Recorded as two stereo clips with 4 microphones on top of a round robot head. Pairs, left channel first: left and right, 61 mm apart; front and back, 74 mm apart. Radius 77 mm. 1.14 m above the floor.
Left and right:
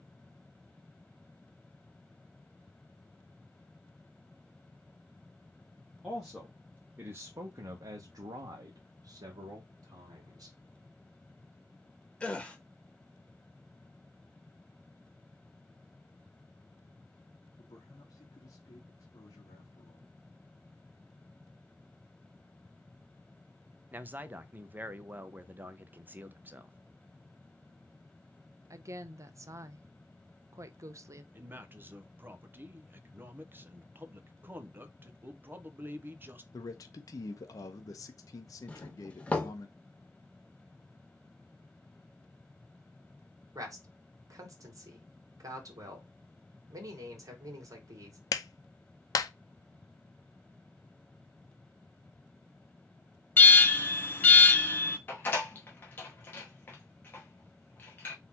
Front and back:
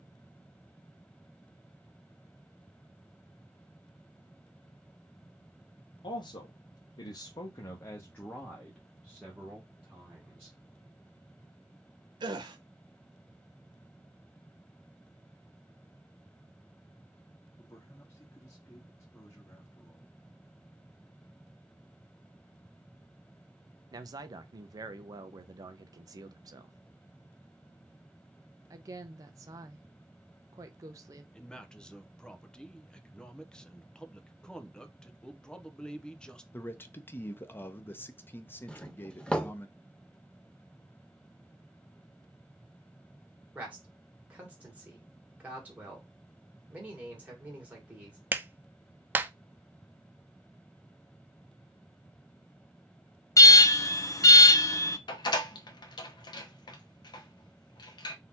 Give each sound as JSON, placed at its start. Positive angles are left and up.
{"t": 6.0, "sound": "a man speaking", "azimuth_deg": 5, "distance_m": 1.2}
{"t": 12.2, "sound": "a gasp", "azimuth_deg": 165, "distance_m": 1.0}
{"t": 17.6, "sound": "a man speaking", "azimuth_deg": 55, "distance_m": 1.4}
{"t": 23.9, "sound": "a man speaking", "azimuth_deg": -150, "distance_m": 0.7}
{"t": 28.7, "sound": "a woman speaking", "azimuth_deg": -130, "distance_m": 0.6}
{"t": 31.3, "sound": "a man speaking", "azimuth_deg": -70, "distance_m": 0.7}
{"t": 36.5, "sound": "a man speaking", "azimuth_deg": 60, "distance_m": 0.9}
{"t": 38.7, "sound": "a doorbell", "azimuth_deg": 60, "distance_m": 0.9}
{"t": 43.5, "sound": "a man speaking", "azimuth_deg": -110, "distance_m": 1.9}
{"t": 48.3, "sound": "a clap", "azimuth_deg": 115, "distance_m": 0.6}
{"t": 53.4, "sound": "an alarm", "azimuth_deg": 35, "distance_m": 0.7}
{"t": 55.1, "sound": "a door slam", "azimuth_deg": 25, "distance_m": 0.9}